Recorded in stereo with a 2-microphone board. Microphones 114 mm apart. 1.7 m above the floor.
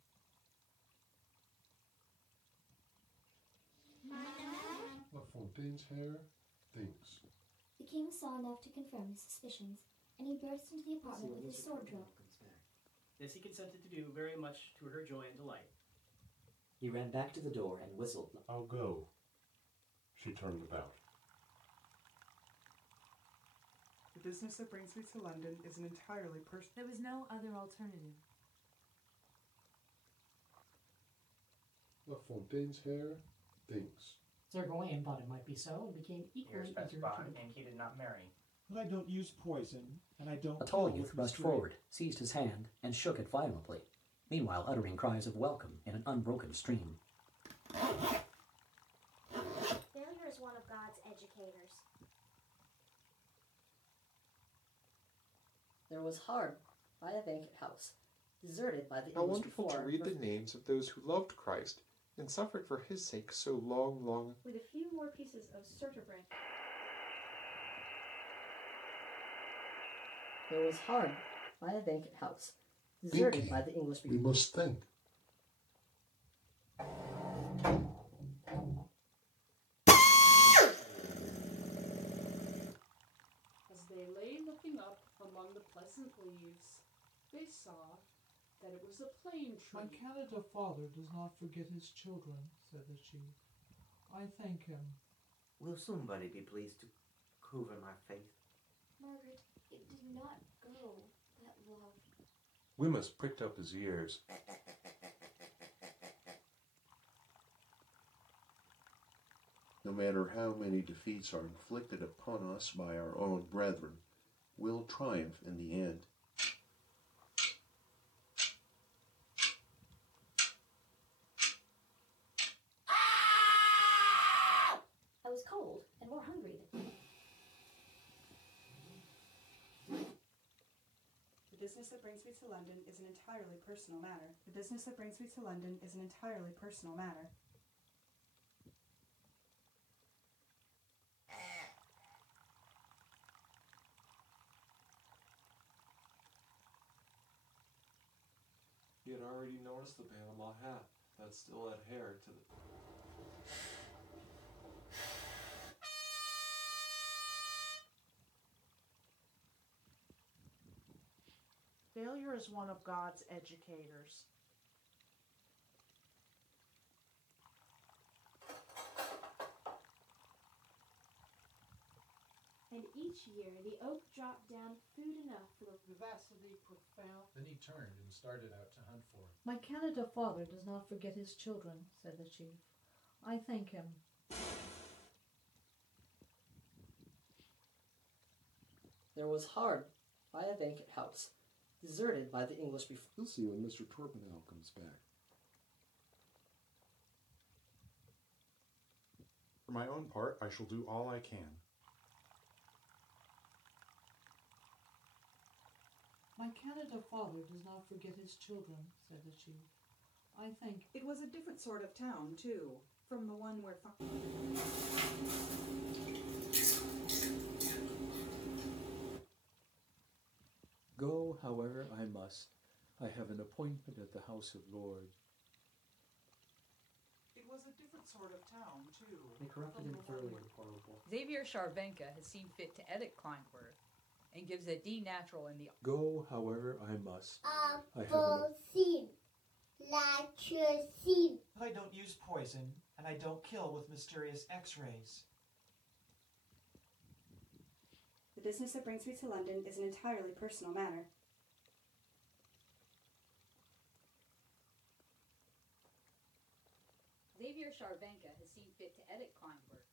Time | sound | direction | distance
3.1 | a cupboard door | 45° left (ahead or behind) | 1.3 m
5.1 | a man speaking | 65° right (ahead or behind) | 2.5 m
7.8 | a woman speaking | 45° left (ahead or behind) | 1.8 m
11.0 | a man speaking | 20° right (ahead or behind) | 2.0 m
13.2 | a man speaking | 15° left (ahead or behind) | 1.5 m
16.8 | a man speaking | 50° right (ahead or behind) | 1.3 m
18.5 | a man speaking | 70° right (ahead or behind) | 2.5 m
24.1 | a woman speaking | 15° left (ahead or behind) | 1.2 m
26.8 | a woman speaking | 20° right (ahead or behind) | 0.8 m
32.1 | a man speaking | 65° right (ahead or behind) | 1.1 m
34.5 | a man speaking | 35° right (ahead or behind) | 3 m
36.4 | a man speaking | 35° right (ahead or behind) | 3 m
38.7 | a man speaking | 85° right | 1.7 m
40.6 | a man speaking | 25° left (ahead or behind) | 0.7 m
47.5 | a zipper | 75° right (ahead or behind) | 0.6 m
49.9 | a woman speaking | 40° right (ahead or behind) | 2.5 m
55.9 | a man speaking | 40° left (ahead or behind) | 1.1 m
59.1 | a man speaking | 30° left (ahead or behind) | 0.6 m
64.4 | a woman speaking | 30° right (ahead or behind) | 1.9 m
66.3 | a buzzer | 20° left (ahead or behind) | 0.7 m
70.5 | a man speaking | 25° left (ahead or behind) | 0.7 m
73.1 | a man speaking | 40° left (ahead or behind) | 0.9 m
76.8 | a sliding door | 25° right (ahead or behind) | 2.5 m
79.9 | a drill | 80° left | 0.6 m
83.7 | a woman speaking | 45° left (ahead or behind) | 1.1 m
89.7 | a woman speaking | 80° right | 2.5 m
95.6 | a man speaking | 15° left (ahead or behind) | 1.2 m
99.0 | a woman speaking | 35° right (ahead or behind) | 2.5 m
102.8 | a man speaking | 40° right (ahead or behind) | 0.7 m
104.3 | a squeak | 20° left (ahead or behind) | 0.7 m
109.8 | a man speaking | 45° left (ahead or behind) | 0.7 m
116.4 | ticking | 35° left (ahead or behind) | 2.0 m
122.9 | a scream | 45° left (ahead or behind) | 1.4 m
125.2 | a woman speaking | 55° right (ahead or behind) | 2 m
126.7 | a whoosh | 40° right (ahead or behind) | 1.3 m
131.5 | a woman speaking | 55° right (ahead or behind) | 2 m
134.5 | a woman speaking | 25° right (ahead or behind) | 2.5 m
141.3 | a squeak | centre (ahead or behind) | 1.0 m
149.1 | a man speaking | 25° right (ahead or behind) | 2.5 m
152.5 | breathing | 30° right (ahead or behind) | 3 m
155.8 | a trumpet | centre (ahead or behind) | 1.4 m
161.9 | a woman speaking | 15° right (ahead or behind) | 0.7 m
168.4 | cutlery clinking | 30° right (ahead or behind) | 2.5 m
172.7 | a woman speaking | 55° right (ahead or behind) | 0.9 m
175.8 | a man speaking | 40° right (ahead or behind) | 2.5 m
177.3 | a man speaking | 40° right (ahead or behind) | 3 m
179.4 | a woman speaking | 5° left (ahead or behind) | 1.0 m
184.3 | an explosion | 65° left (ahead or behind) | 0.7 m
189.2 | a man speaking | 55° right (ahead or behind) | 1.0 m
193.2 | a man speaking | 50° right (ahead or behind) | 0.6 m
199.7 | a man speaking | 35° left (ahead or behind) | 0.7 m
206.4 | a woman speaking | 75° right (ahead or behind) | 1.5 m
210.9 | a woman speaking | 50° left (ahead or behind) | 0.8 m
214.0 | chewing | 60° right (ahead or behind) | 0.7 m
221.0 | a man speaking | 35° right (ahead or behind) | 0.6 m
227.3 | a woman speaking | 35° right (ahead or behind) | 2.5 m
229.4 | a man speaking | 15° right (ahead or behind) | 1.0 m
231.1 | a woman speaking | 5° right (ahead or behind) | 0.6 m
235.8 | a man speaking | 30° right (ahead or behind) | 0.6 m
237.4 | singing | 40° right (ahead or behind) | 1.8 m
241.6 | a man speaking | 35° right (ahead or behind) | 3 m
248.4 | a woman speaking | 50° right (ahead or behind) | 1.5 m
257.3 | a woman speaking | 30° right (ahead or behind) | 2.0 m